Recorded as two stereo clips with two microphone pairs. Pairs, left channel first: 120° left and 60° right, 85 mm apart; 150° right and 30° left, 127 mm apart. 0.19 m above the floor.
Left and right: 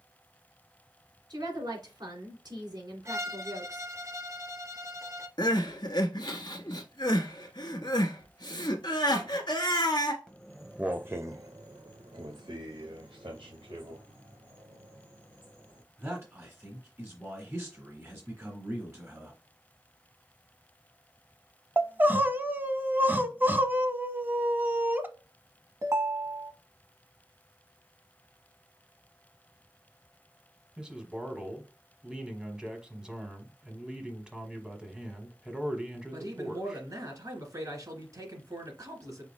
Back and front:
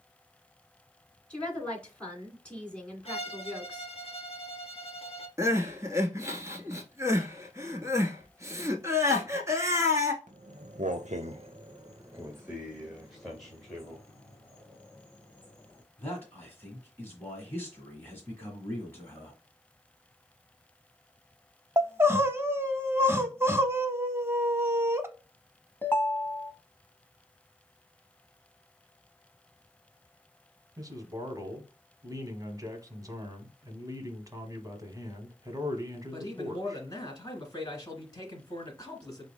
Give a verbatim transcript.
She rather liked fun, teasing, and practical jokes. Walking with the uh, extension cable. That, I think, is why history has become real to her. Missus Bartle, leaning on Jackson's arm and leading Tommy by the hand, had already entered but the porch. But even more than that, I am afraid I shall be taken for an accomplice at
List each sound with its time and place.
1.3 s a woman speaking: 75° right, 2 m
3.0 s a violin: 115° right, 0.7 m
5.4 s crying: 90° left, 1.1 m
10.3 s footsteps: 40° left, 1.0 m; by 15.8 s 75° right, 3.5 m
16.0 s a man speaking: 90° right, 1.6 m
21.8 s crying: 15° right, 0.6 m
25.8 s a ringtone: 85° right, 0.7 m
30.8 s a man speaking: 15° left, 1.1 m
36.1 s a man speaking: 100° right, 1.9 m